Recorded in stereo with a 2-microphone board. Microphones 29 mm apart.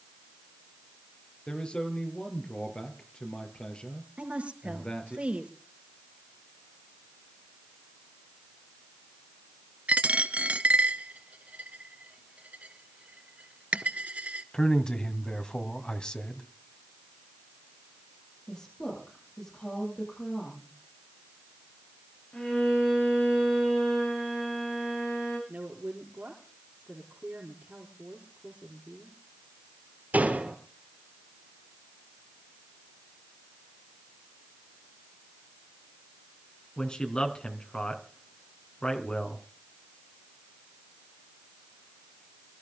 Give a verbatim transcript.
There is only one drawback to my pleasure. I must go, that please. Turning to him, therefore, I said, "This book is called the Quran." No, it wouldn't. What? Did a queer metallic voice closer to you? When she loved him, Trot, right well.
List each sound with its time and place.
1.5 s a man speaking: 40° left (ahead or behind), 4 m
4.2 s a woman speaking: 55° right (ahead or behind), 5 m
9.9 s a dropped coin: 65° right (ahead or behind), 1.0 m
14.5 s a man speaking: 35° left (ahead or behind), 2 m
18.5 s a woman speaking: 30° left (ahead or behind), 8.5 m
22.3 s a violin: 45° left (ahead or behind), 10 m
25.5 s a woman speaking: 75° right (ahead or behind), 4.5 m
30.1 s a door slam: 80° right, 4 m
36.8 s a man speaking: 35° left (ahead or behind), 3 m